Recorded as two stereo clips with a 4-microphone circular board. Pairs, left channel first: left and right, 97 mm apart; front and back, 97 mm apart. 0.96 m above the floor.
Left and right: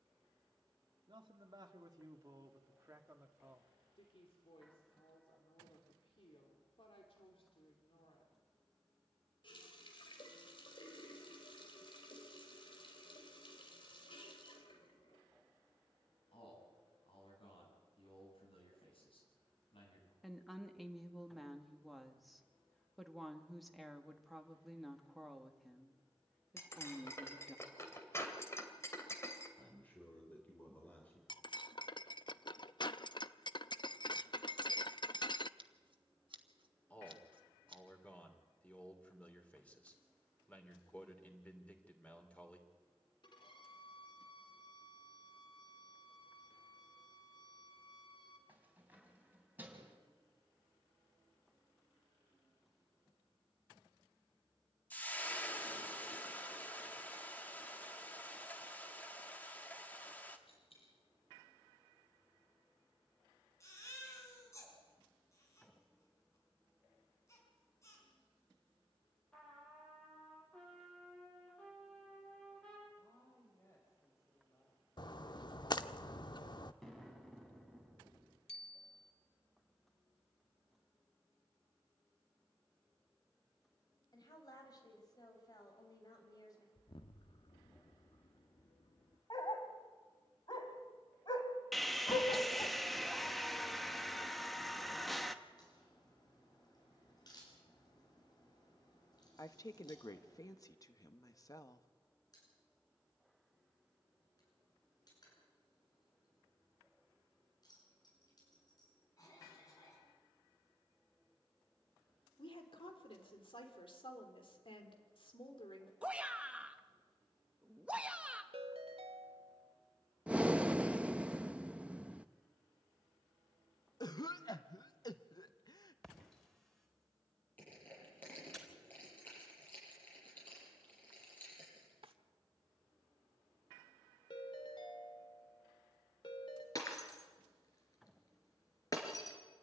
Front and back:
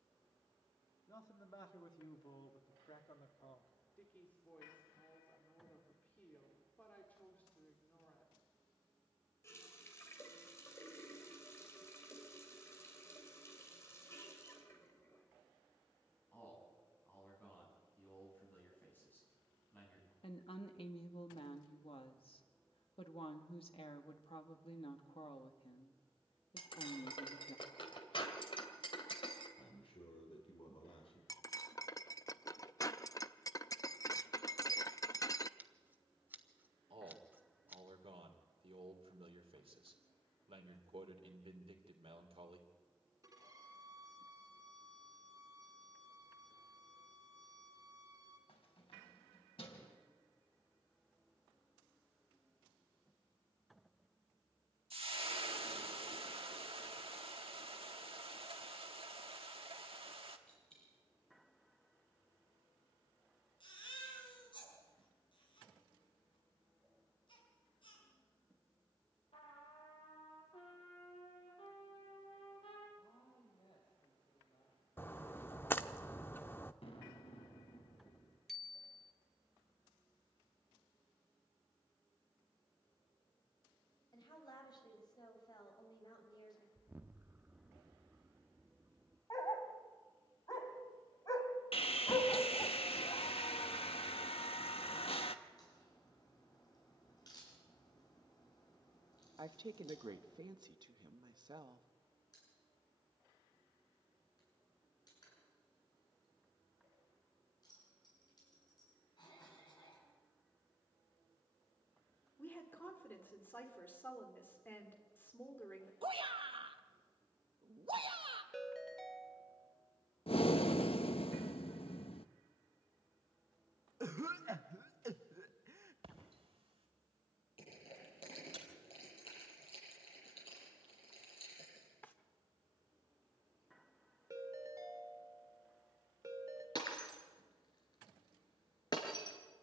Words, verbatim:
Nothing the matter with you, Bo, but the crack on the cough. Vicky's voice held a note of appeal, but I chose to ignore it. All, all are gone, the old familiar faces. Maynard. An unamiable man he was, but one whose heir would probably not quarrel with him, if only he would not. I'm sure that you won't answer. All, all are gone, the old familiar faces. Maynard quoted in vindictive melancholy. How lavishly the snow fell, only mountaineers with... I've taken a great fancy to him myself. We had confidence in Cypher's sullenness and smoldering... Hoo-yah! Hoo-yah!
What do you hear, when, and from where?
1.1 s a man speaking: 55° right, 2.5 m; by 3.7 s 20° right, 2 m
4.0 s a woman speaking: 75° left, 2.5 m
9.4 s a running tap: 60° left, 3.5 m
16.3 s a man speaking: 70° left, 9 m
20.2 s a woman speaking: straight ahead, 1.8 m
26.6 s cutlery clinking: 30° left, 2.5 m
29.6 s a man speaking: 20° left, 4 m
31.3 s cutlery clinking: 55° left, 0.6 m
35.6 s scissors: 110° right, 1.4 m
36.9 s a man speaking: 165° left, 3 m
43.2 s a violin: 125° left, 4 m
48.5 s keys jangling: 20° right, 4 m
54.9 s frying: 165° left, 1.8 m
60.5 s a dropped coin: 80° left, 9 m
63.6 s a baby crying: 30° left, 6.5 m
69.3 s a trumpet: 10° left, 7.5 m
73.0 s a woman speaking: 30° left, 5 m
75.0 s a splash: 65° left, 0.8 m
76.8 s an explosion: 5° left, 4.5 m
78.5 s a bicycle bell: 90° left, 2 m
84.1 s a woman speaking: 45° left, 5.5 m
86.8 s an explosion: 110° left, 0.7 m
89.3 s a dog barking: 50° left, 2.5 m
91.7 s sawing: straight ahead, 1.1 m
95.5 s a crack: 45° left, 7 m
99.4 s a woman speaking: 140° left, 1.0 m
102.3 s a pop: 45° left, 9 m
109.2 s a cough: 40° left, 9 m
112.4 s a woman speaking: 70° left, 3.5 m
116.0 s a shout: 165° right, 1.2 m
118.5 s a ringtone: 85° right, 1.6 m
120.3 s breathing: 15° right, 0.6 m
124.0 s a cough: 125° left, 0.8 m
126.0 s a splash: 175° left, 3.5 m
127.6 s crushing: 20° left, 10 m
132.0 s a drawer: 70° right, 1.2 m
134.3 s a ringtone: 125° left, 2.5 m
136.8 s breaking glass: 40° left, 3.5 m